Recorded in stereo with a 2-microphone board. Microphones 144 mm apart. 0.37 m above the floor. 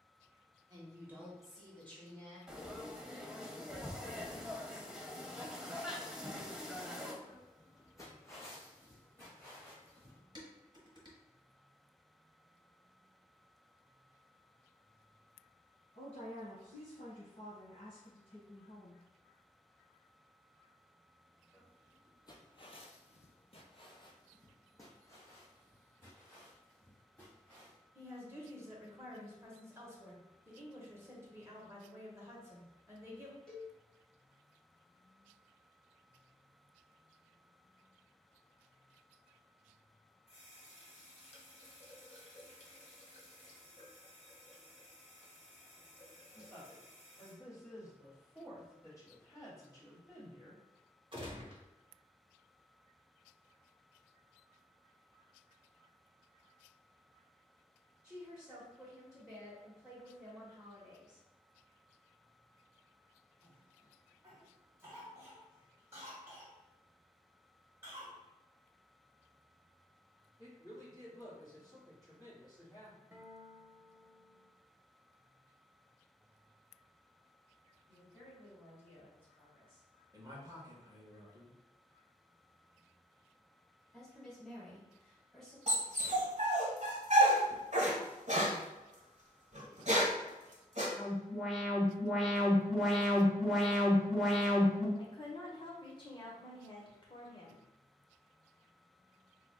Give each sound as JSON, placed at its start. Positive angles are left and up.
{"t": 0.7, "sound": "a woman speaking", "side_deg": -30, "distance_m": 1.0}
{"t": 2.5, "sound": "frying", "side_deg": -5, "distance_m": 0.5}
{"t": 7.2, "sound": "footsteps", "side_deg": 35, "distance_m": 0.6}
{"t": 10.3, "sound": "dishes clattering", "side_deg": -30, "distance_m": 1.2}
{"t": 15.9, "sound": "a woman speaking", "side_deg": 55, "distance_m": 1.7}
{"t": 21.5, "sound": "footsteps", "side_deg": 15, "distance_m": 1.0}
{"t": 27.9, "sound": "a woman speaking", "side_deg": -20, "distance_m": 1.0}
{"t": 33.5, "sound": "a cowbell", "side_deg": 5, "distance_m": 1.1}
{"t": 40.3, "sound": "a running tap", "side_deg": 45, "distance_m": 1.1}
{"t": 46.3, "sound": "a woman speaking", "side_deg": 20, "distance_m": 1.9}
{"t": 51.1, "sound": "a gunshot", "side_deg": -35, "distance_m": 1.0}
{"t": 58.0, "sound": "a woman speaking", "side_deg": -10, "distance_m": 1.1}
{"t": 63.4, "sound": "a cough", "side_deg": -20, "distance_m": 1.2}
{"t": 70.4, "sound": "a woman speaking", "side_deg": 25, "distance_m": 1.9}
{"t": 73.1, "sound": "a guitar", "side_deg": -15, "distance_m": 0.8}
{"t": 77.9, "sound": "a woman speaking", "side_deg": 15, "distance_m": 2.0}
{"t": 80.1, "sound": "a man speaking", "side_deg": -25, "distance_m": 0.8}
{"t": 83.9, "sound": "a woman speaking", "side_deg": 5, "distance_m": 2.0}
{"t": 85.7, "sound": "a dog barking", "side_deg": -55, "distance_m": 0.9}
{"t": 91.0, "sound": "an alarm", "side_deg": 0, "distance_m": 0.7}
{"t": 95.0, "sound": "a woman speaking", "side_deg": 35, "distance_m": 0.9}